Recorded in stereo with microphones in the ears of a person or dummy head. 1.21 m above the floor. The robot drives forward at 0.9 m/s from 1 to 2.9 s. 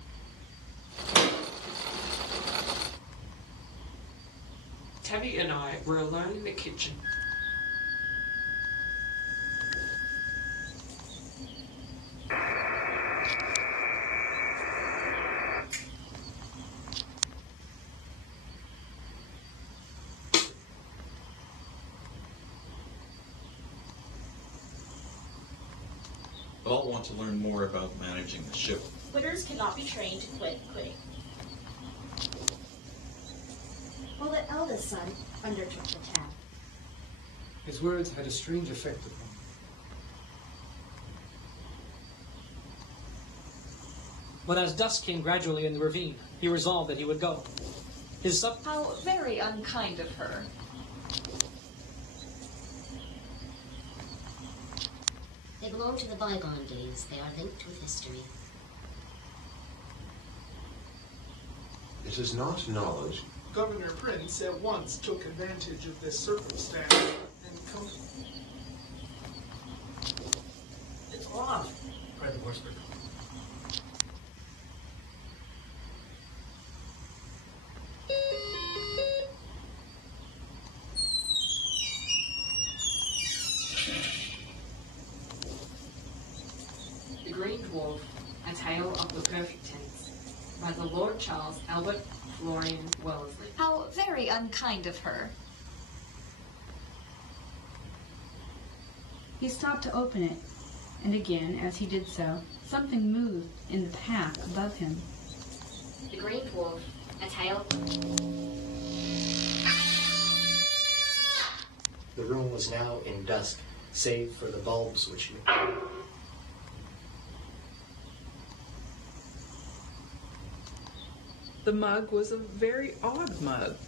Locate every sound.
1.1 s a door slam: 35° right (ahead or behind), 0.9 m; by 1.5 s 25° right (ahead or behind), 1.2 m
5.0 s a woman speaking: 50° left (ahead or behind), 2.0 m
7.0 s a flute: 25° left (ahead or behind), 1.3 m
12.3 s a buzzer: 70° left (ahead or behind), 0.7 m
15.7 s a finger snap: 20° right (ahead or behind), 2 m
20.3 s a snare drum: 65° left (ahead or behind), 0.5 m
26.6 s a man speaking: 50° left (ahead or behind), 1.4 m
29.1 s a woman speaking: 25° right (ahead or behind), 1.5 m
34.2 s a woman speaking: 25° left (ahead or behind), 1.8 m
37.7 s a man speaking: 65° left (ahead or behind), 1.4 m
44.5 s a man speaking: 20° left (ahead or behind), 0.6 m
48.6 s a woman speaking: 10° left (ahead or behind), 1.0 m
55.6 s a woman speaking: 65° left (ahead or behind), 1.0 m
62.0 s a man speaking: 5° right (ahead or behind), 2 m
63.5 s a woman speaking: 65° left (ahead or behind), 1.8 m
66.9 s a door slam: 55° right (ahead or behind), 0.7 m
71.1 s a man speaking: 20° left (ahead or behind), 3 m
78.1 s a doorbell: 25° left (ahead or behind), 0.8 m
81.0 s a squeak: 45° left (ahead or behind), 2.5 m
87.2 s a woman speaking: 15° right (ahead or behind), 1.8 m
93.6 s a woman speaking: 80° left, 0.7 m
99.4 s a woman speaking: 80° left, 0.8 m
106.1 s a woman speaking: 10° left (ahead or behind), 2.0 m
107.7 s a microwave: 50° right (ahead or behind), 0.5 m
109.6 s a scream: 20° right (ahead or behind), 1.5 m
112.2 s a man speaking: 25° right (ahead or behind), 1.6 m
115.5 s a clunk: 15° right (ahead or behind), 1.2 m
121.7 s a woman speaking: 45° left (ahead or behind), 0.5 m